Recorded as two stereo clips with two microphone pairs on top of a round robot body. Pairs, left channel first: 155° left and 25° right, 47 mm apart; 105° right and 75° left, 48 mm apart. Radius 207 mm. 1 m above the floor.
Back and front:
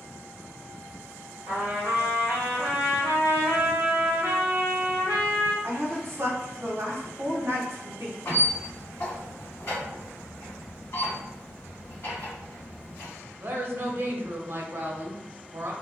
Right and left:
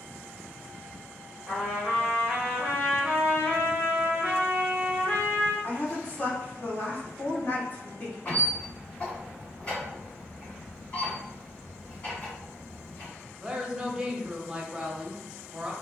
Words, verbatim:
I haven't slept for the last four nights with me. There is no danger, Mike Rowland, or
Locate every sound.
1.4 s a trumpet: 55° right, 0.6 m
5.6 s a woman speaking: 50° right, 1.0 m
8.2 s a squeak: 170° right, 1.4 m
13.4 s a woman speaking: straight ahead, 0.7 m